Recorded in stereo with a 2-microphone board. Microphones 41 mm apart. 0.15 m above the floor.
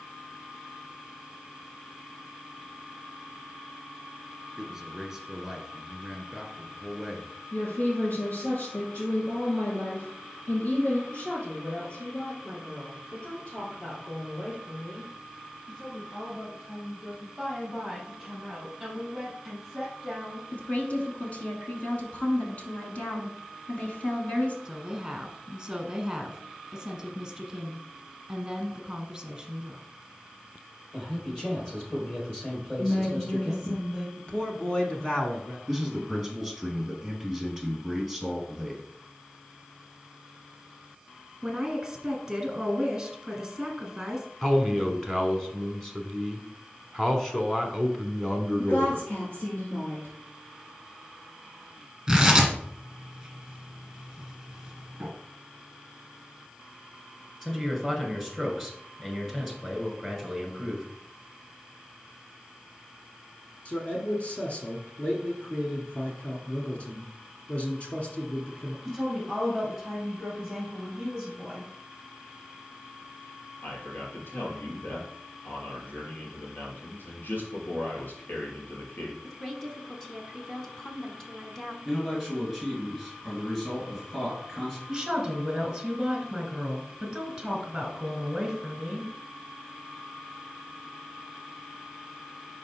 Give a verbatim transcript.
It was a race for life, and he ran backward the whole way. Your fevers are such that during all my life, and even You shall do what else you like, my girl, but don't talk about going away from me. He told me all about the time when by and by he'd come out, and we went and sat down. With great difficulty I prevailed upon them to lie down, and they fell very So they have, so they have, assented Mister King, and then the conversation dropped. A happy chance has put me at the same place as Mister King. Poor boy devoured. This is the principal stream that empties into Great Salt Lake. When I expected or wished for the sacrifice, Tell me, O Talisman, said he, how shall I open yonder door? Glass can't see the north. Center your thought on your strokes, and your tennis play will gradually improve. Sir Edward Cecil, lately created Viscount Wimbledon, was entrusted with the command. He told me all about the time he broke his ankle when he was a boy. I forgot to tell you that on our journey into the mountains, and just before I was carried into the cave, with great difficulty I prevailed upon them to lie down. Intellectual achievements are the result of thought constantly. You shall do what else you like, my girl, but don't talk about going away from me.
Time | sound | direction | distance
4.6 | a man speaking | 5° right (ahead or behind) | 2 m
7.5 | a woman speaking | 45° left (ahead or behind) | 3 m
11.1 | a woman speaking | 30° left (ahead or behind) | 3 m
15.7 | a woman speaking | 15° left (ahead or behind) | 2.5 m
17.4 | a woman speaking | centre (ahead or behind) | 4 m
20.5 | a woman speaking | 35° left (ahead or behind) | 1.6 m
24.6 | a woman speaking | 15° right (ahead or behind) | 1.3 m
30.9 | a man speaking | 20° left (ahead or behind) | 3.5 m
32.8 | a woman speaking | 10° left (ahead or behind) | 4 m
34.2 | a man speaking | 20° left (ahead or behind) | 1.1 m
35.7 | a man speaking | 5° left (ahead or behind) | 3.5 m
41.4 | a woman speaking | 15° right (ahead or behind) | 1.7 m
44.4 | a man speaking | 5° left (ahead or behind) | 1.0 m
48.6 | a woman speaking | 50° left (ahead or behind) | 2 m
52.1 | tearing paper | 10° right (ahead or behind) | 2 m
57.4 | a man speaking | 10° left (ahead or behind) | 2 m
63.6 | a man speaking | 35° left (ahead or behind) | 1.7 m
68.8 | a woman speaking | 10° left (ahead or behind) | 2.5 m
73.6 | a man speaking | 60° left (ahead or behind) | 3 m
79.2 | a woman speaking | 10° left (ahead or behind) | 1.1 m
81.8 | a man speaking | 5° left (ahead or behind) | 3 m
84.9 | a woman speaking | 5° right (ahead or behind) | 1.4 m